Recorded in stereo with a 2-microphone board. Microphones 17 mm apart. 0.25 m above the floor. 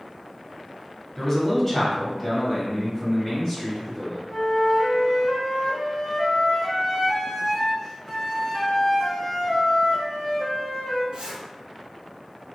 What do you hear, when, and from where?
1.2 s a man speaking: 10° left (ahead or behind), 1.4 m; by 4.2 s centre (ahead or behind), 1.5 m
4.3 s a flute: 20° left (ahead or behind), 1.0 m
11.1 s a zipper: 65° right (ahead or behind), 1.0 m